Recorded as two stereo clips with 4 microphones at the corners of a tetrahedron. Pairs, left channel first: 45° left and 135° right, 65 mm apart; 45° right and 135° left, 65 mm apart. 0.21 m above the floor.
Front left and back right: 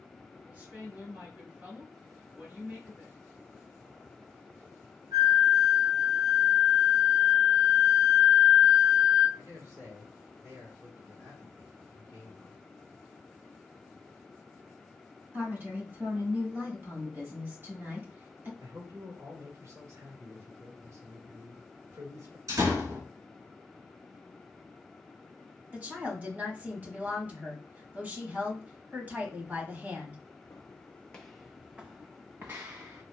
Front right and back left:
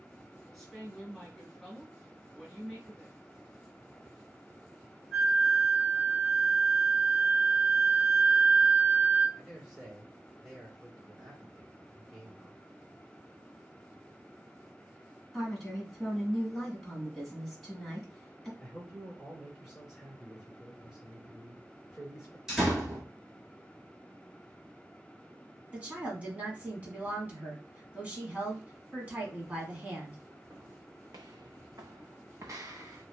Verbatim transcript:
Spangler, my good fellow, what do you make of it? I dare say they are afflicted with apathy and game on. Parmiter had thrown a new light upon the business tonight. I hope you will all make yourselves happy if you go listening for these. The child did not seem to belong to her, though she held her tightly by the hand.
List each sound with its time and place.
0.5 s a woman speaking: 135° right, 1.8 m
5.1 s a flute: 135° right, 1.6 m
9.4 s a man speaking: 145° right, 1.7 m
15.3 s a woman speaking: 125° right, 1.7 m
18.6 s a man speaking: 145° right, 1.8 m
22.5 s a door slam: 140° right, 1.9 m
25.7 s a woman speaking: 175° right, 1.2 m
30.5 s footsteps: 90° left, 0.6 m; by 33.0 s 175° right, 1.1 m